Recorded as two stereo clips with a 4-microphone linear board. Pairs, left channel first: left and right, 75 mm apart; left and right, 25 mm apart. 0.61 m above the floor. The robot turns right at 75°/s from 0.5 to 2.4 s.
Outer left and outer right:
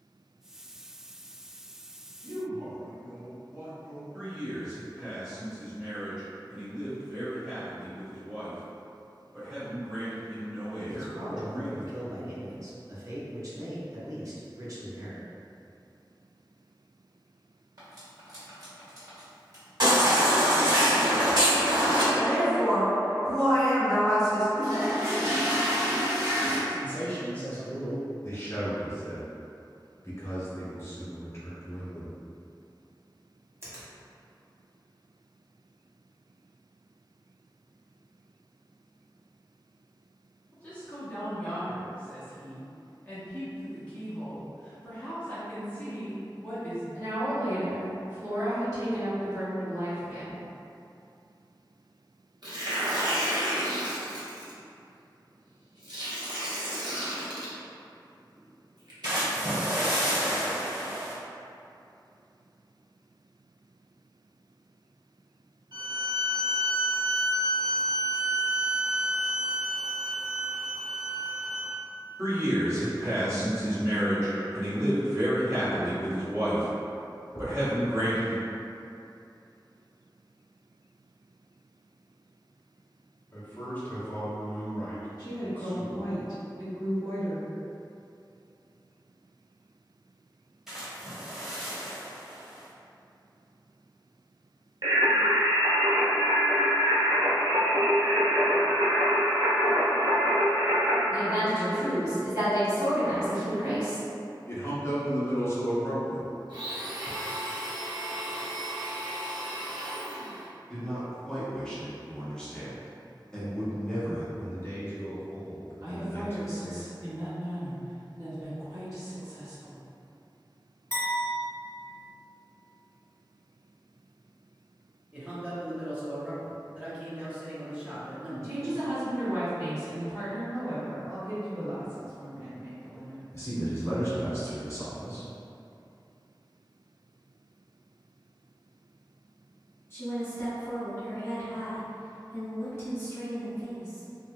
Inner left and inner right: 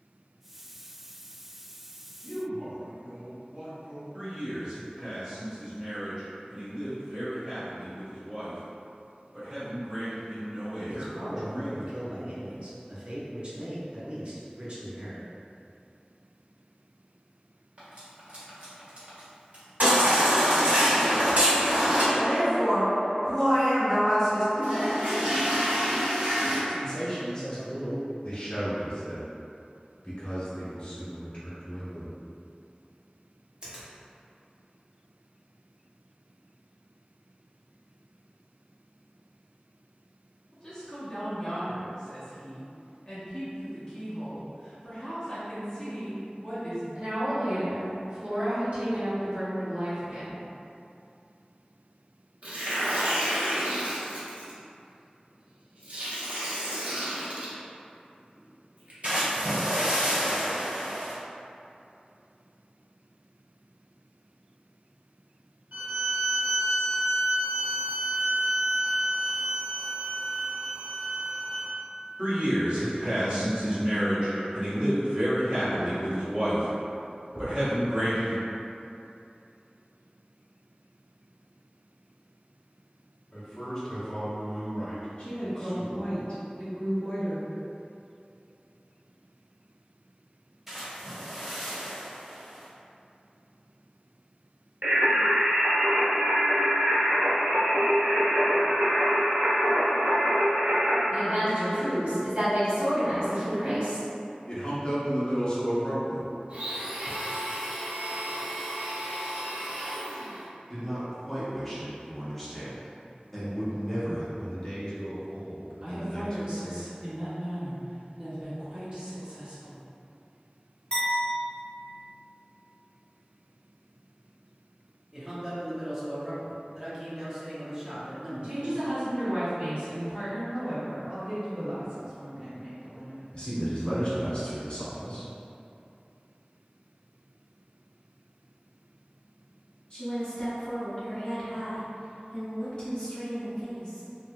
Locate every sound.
2.2 s a man speaking: 35° right (ahead or behind), 1.4 m; by 4.0 s 40° right (ahead or behind), 1.4 m
4.1 s a man speaking: 5° right (ahead or behind), 1.5 m
10.9 s a man speaking: 45° right (ahead or behind), 0.8 m
17.8 s cutlery clinking: 50° right (ahead or behind), 1.3 m
19.8 s a baby crying: 65° right (ahead or behind), 1.5 m
22.1 s a woman speaking: 5° left (ahead or behind), 1.4 m
24.5 s a toilet flushing: 50° right (ahead or behind), 1.6 m
26.7 s a man speaking: 20° left (ahead or behind), 1.0 m
28.2 s a man speaking: 35° left (ahead or behind), 1.1 m
33.6 s a finger snap: 30° right (ahead or behind), 0.8 m
40.5 s a woman speaking: 20° left (ahead or behind), 0.8 m
47.0 s a woman speaking: 50° right (ahead or behind), 1.8 m
52.4 s tearing paper: 55° right (ahead or behind), 0.8 m
59.0 s a splash: 60° right (ahead or behind), 1.6 m
65.7 s a violin: 80° right, 0.6 m
72.2 s a man speaking: 40° right (ahead or behind), 1.0 m
77.3 s a thud: 90° left, 0.7 m
83.3 s a man speaking: 25° left (ahead or behind), 1.0 m
85.2 s a woman speaking: 45° left (ahead or behind), 1.1 m
90.7 s a splash: 5° right (ahead or behind), 1.0 m
94.8 s singing: 70° right (ahead or behind), 0.6 m
101.1 s a woman speaking: 55° right (ahead or behind), 2.0 m
104.5 s a man speaking: 35° left (ahead or behind), 0.7 m
106.5 s a blender: 65° right (ahead or behind), 0.7 m
110.7 s a man speaking: 10° left (ahead or behind), 0.7 m
114.4 s a man speaking: 30° left (ahead or behind), 0.7 m
115.8 s a woman speaking: 45° right (ahead or behind), 1.4 m
120.9 s a clink: 30° left (ahead or behind), 1.5 m
125.1 s a man speaking: 15° right (ahead or behind), 0.8 m
128.4 s a woman speaking: 45° right (ahead or behind), 1.7 m
130.5 s a woman speaking: 50° right (ahead or behind), 1.7 m
133.3 s a man speaking: 35° left (ahead or behind), 1.4 m
139.9 s a woman speaking: 35° left (ahead or behind), 1.3 m